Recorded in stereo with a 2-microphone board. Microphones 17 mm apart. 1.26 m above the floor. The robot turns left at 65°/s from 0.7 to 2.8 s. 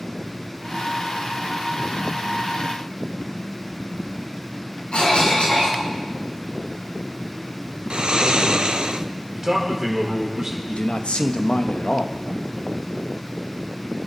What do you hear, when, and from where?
4.9 s a cough: 85° left, 8 m
7.9 s snoring: 55° right (ahead or behind), 0.6 m
9.3 s a man speaking: 35° right (ahead or behind), 4.5 m
10.7 s a man speaking: 80° left, 1.1 m